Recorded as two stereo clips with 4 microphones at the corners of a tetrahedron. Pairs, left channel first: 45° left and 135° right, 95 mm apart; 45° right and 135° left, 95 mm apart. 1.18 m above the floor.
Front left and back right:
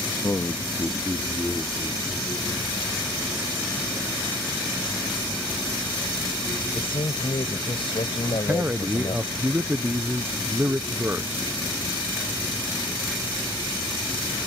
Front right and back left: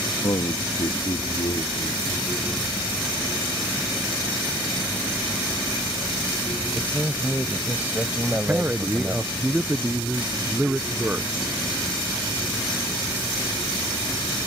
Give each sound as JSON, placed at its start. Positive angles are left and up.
{"t": 0.1, "sound": "a man speaking", "azimuth_deg": -5}
{"t": 6.8, "sound": "a man speaking", "azimuth_deg": 65}
{"t": 8.3, "sound": "a man speaking", "azimuth_deg": -175}